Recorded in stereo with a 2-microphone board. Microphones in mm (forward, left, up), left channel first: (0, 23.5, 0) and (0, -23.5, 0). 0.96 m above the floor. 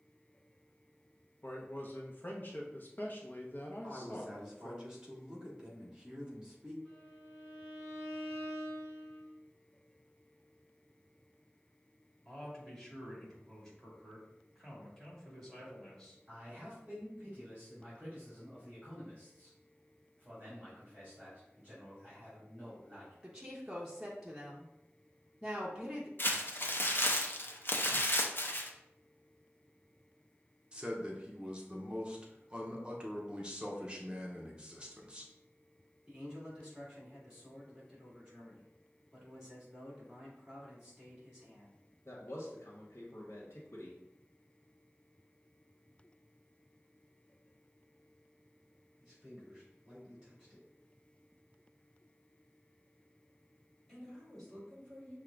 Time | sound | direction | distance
1.4 | a man speaking | 40° left (ahead or behind) | 0.9 m
3.8 | a woman speaking | 15° right (ahead or behind) | 1.5 m
6.8 | a violin | 5° left (ahead or behind) | 2.5 m
12.2 | a man speaking | centre (ahead or behind) | 2.5 m
16.3 | a man speaking | 25° right (ahead or behind) | 2 m
23.2 | a woman speaking | 15° right (ahead or behind) | 0.7 m
26.2 | crumpling | 50° left (ahead or behind) | 0.7 m
30.7 | a man speaking | 20° right (ahead or behind) | 0.7 m
36.1 | a man speaking | 10° right (ahead or behind) | 2 m
42.0 | a man speaking | 70° left (ahead or behind) | 1.2 m
49.0 | a man speaking | 15° right (ahead or behind) | 2.5 m
53.9 | a woman speaking | centre (ahead or behind) | 2.5 m